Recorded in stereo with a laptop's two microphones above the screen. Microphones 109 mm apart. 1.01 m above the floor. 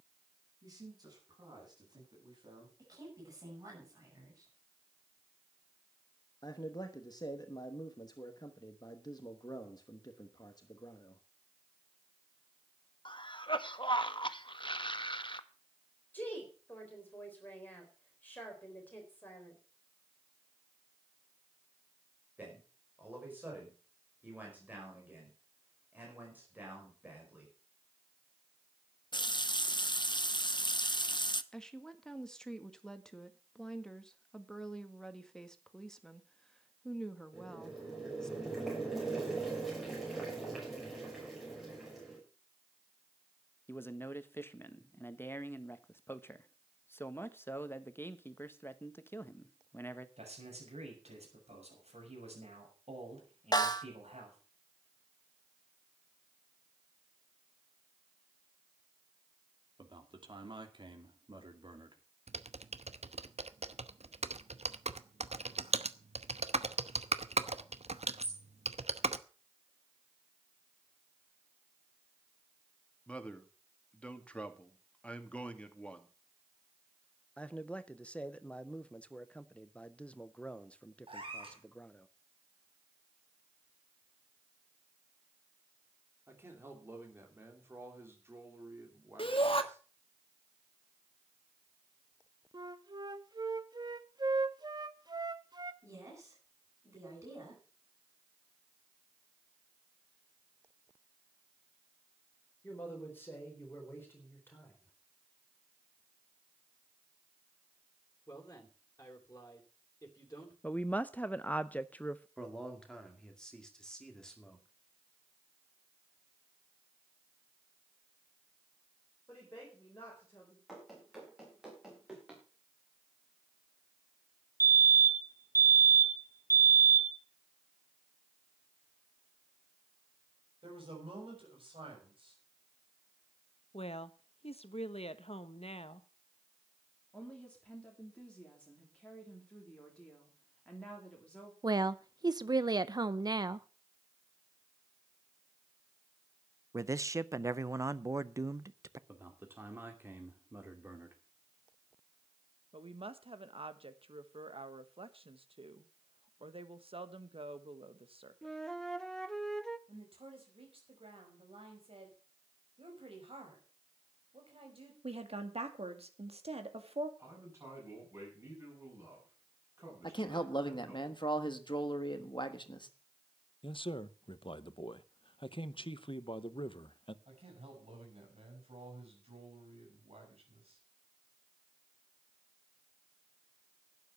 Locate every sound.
0.6 s a man speaking: 35° right (ahead or behind), 8 m; by 2.7 s 45° right (ahead or behind), 7 m
2.8 s a woman speaking: 30° right (ahead or behind), 9 m
6.4 s a man speaking: 40° left (ahead or behind), 1.1 m
13.1 s a cough: 50° left (ahead or behind), 1.3 m
16.1 s a woman speaking: 15° left (ahead or behind), 4 m
22.4 s a man speaking: 15° right (ahead or behind), 5.5 m
29.1 s a running tap: 45° left (ahead or behind), 0.5 m
31.5 s a woman speaking: 5° left (ahead or behind), 1.7 m
37.3 s boiling: centre (ahead or behind), 6 m
43.7 s a man speaking: 20° left (ahead or behind), 1.4 m
50.2 s a man speaking: 80° right, 6.5 m
53.5 s a snare drum: 40° left (ahead or behind), 1.0 m
59.8 s a man speaking: 45° right (ahead or behind), 2.5 m
62.3 s typing on a keyboard: 80° right, 0.8 m
68.2 s a bird: 10° left (ahead or behind), 4 m
73.1 s a man speaking: 10° left (ahead or behind), 2.5 m
77.4 s a man speaking: 10° left (ahead or behind), 0.7 m
81.1 s a cat meowing: 55° right (ahead or behind), 2.5 m
86.3 s a man speaking: 20° right (ahead or behind), 3 m
89.2 s a shout: 55° left (ahead or behind), 1.8 m
92.5 s a flute: 40° right (ahead or behind), 1.1 m
95.8 s a woman speaking: 25° right (ahead or behind), 9 m
102.6 s a man speaking: 20° left (ahead or behind), 4.5 m
108.3 s a man speaking: 20° left (ahead or behind), 3 m
110.6 s a woman speaking: 15° left (ahead or behind), 0.5 m
112.4 s a man speaking: 5° left (ahead or behind), 2.5 m
119.3 s a woman speaking: 25° left (ahead or behind), 4.5 m
120.7 s running footsteps: centre (ahead or behind), 5.5 m; by 122.4 s 10° right (ahead or behind), 4.5 m
124.6 s a fire alarm: 30° left (ahead or behind), 1.6 m
130.6 s a man speaking: 55° right (ahead or behind), 7 m
133.7 s a woman speaking: 70° left (ahead or behind), 1.0 m
137.1 s a woman speaking: 10° left (ahead or behind), 3 m
141.6 s a woman speaking: 40° right (ahead or behind), 0.5 m
146.7 s a man speaking: 30° right (ahead or behind), 0.5 m
149.1 s a man speaking: 20° right (ahead or behind), 2.5 m
152.7 s a woman speaking: 60° right (ahead or behind), 1.2 m
158.4 s a flute: 5° left (ahead or behind), 0.8 m
159.9 s a woman speaking: 60° right (ahead or behind), 5 m
165.0 s a woman speaking: 70° right (ahead or behind), 2 m
167.2 s a man speaking: 25° right (ahead or behind), 8.5 m
170.0 s a man speaking: 45° left (ahead or behind), 1.3 m
173.6 s a man speaking: 55° left (ahead or behind), 0.7 m
177.2 s a man speaking: 65° right (ahead or behind), 6.5 m